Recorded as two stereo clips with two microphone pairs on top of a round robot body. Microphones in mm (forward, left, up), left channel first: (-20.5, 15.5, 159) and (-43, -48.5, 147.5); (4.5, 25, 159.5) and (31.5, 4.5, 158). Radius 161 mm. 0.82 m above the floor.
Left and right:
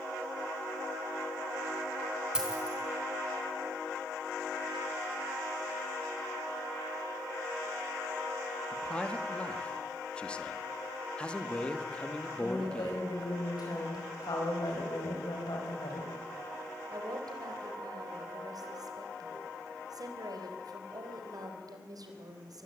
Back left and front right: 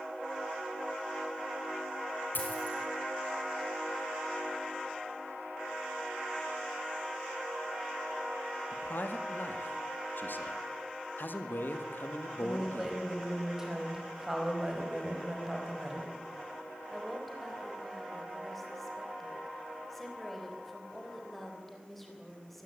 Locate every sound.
2.4 s a dropped coin: 170° left, 3.5 m
8.7 s a man speaking: 150° left, 2 m
12.4 s a woman speaking: 40° left, 6 m
16.9 s a woman speaking: 130° right, 3.5 m